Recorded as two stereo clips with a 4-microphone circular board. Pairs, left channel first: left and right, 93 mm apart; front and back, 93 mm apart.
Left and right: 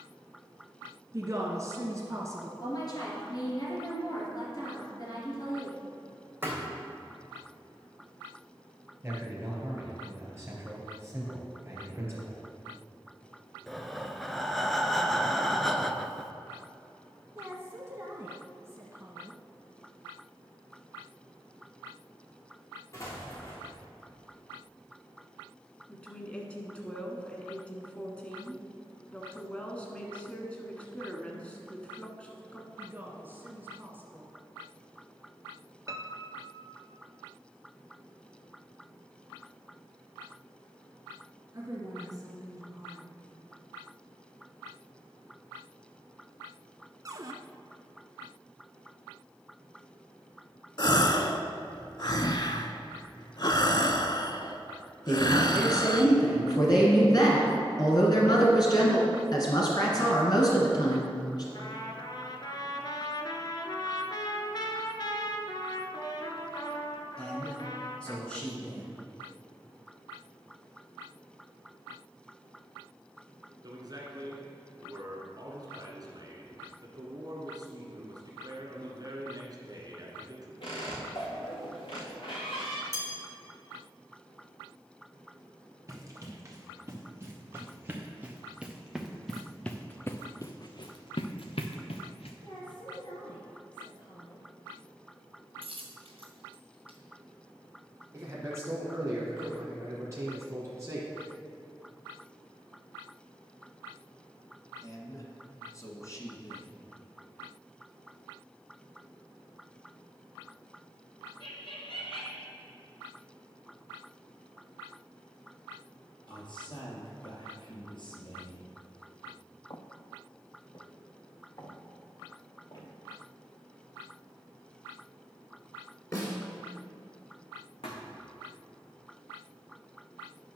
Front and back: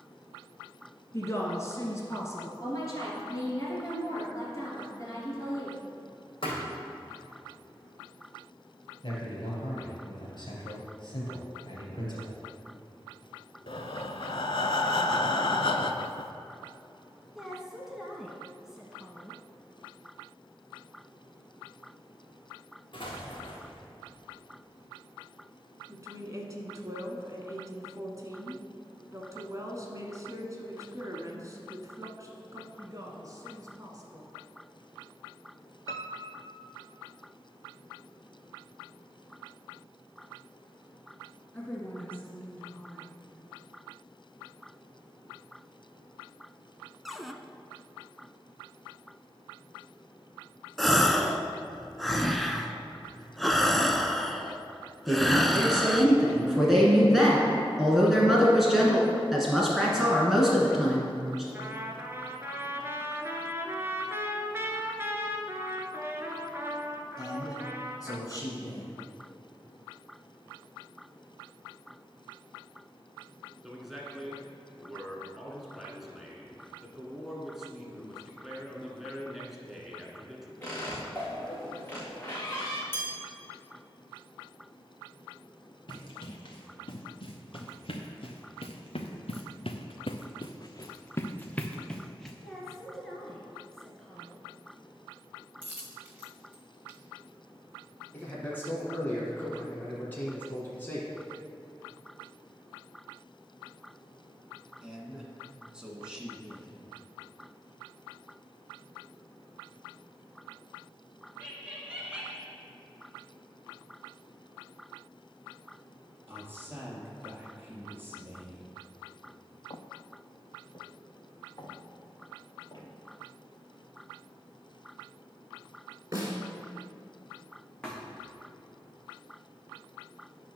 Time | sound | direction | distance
1.1 | a woman speaking | 45° right | 1.9 m
2.6 | a woman speaking | 50° left | 3 m
6.4 | a thud | 20° right | 3 m
9.0 | a man speaking | 30° right | 2.5 m
13.7 | breathing | straight ahead | 0.5 m
17.4 | a woman speaking | 100° right | 1.1 m
22.9 | an explosion | 30° left | 2.5 m
25.9 | a woman speaking | 160° left | 1.4 m
32.8 | a woman speaking | 150° right | 1.5 m
35.9 | a piano | 45° right | 0.6 m
41.5 | a woman speaking | 65° right | 2 m
47.0 | a cupboard door | 90° right | 0.5 m
50.8 | a gasp | 90° left | 0.6 m
55.1 | a woman speaking | 95° left | 1.7 m
61.5 | a trumpet | 120° left | 0.9 m
67.2 | a man speaking | 15° left | 2 m
73.6 | a man speaking | 95° right | 1.8 m
80.6 | a squeak | 70° left | 3 m
82.9 | a bell | 55° right | 1.6 m
85.9 | running footsteps | 35° right | 2.5 m
92.4 | a woman speaking | 85° left | 1.8 m
95.6 | a dropped coin | 105° right | 1.7 m
98.1 | a man speaking | 60° right | 1.3 m
104.8 | a man speaking | 105° left | 1.5 m
111.4 | laughter | 105° left | 2 m
116.3 | a man speaking | 115° left | 2.5 m
119.7 | footsteps | 40° left | 0.8 m
126.1 | a snare drum | 135° left | 2.5 m
127.8 | a thud | 80° left | 2 m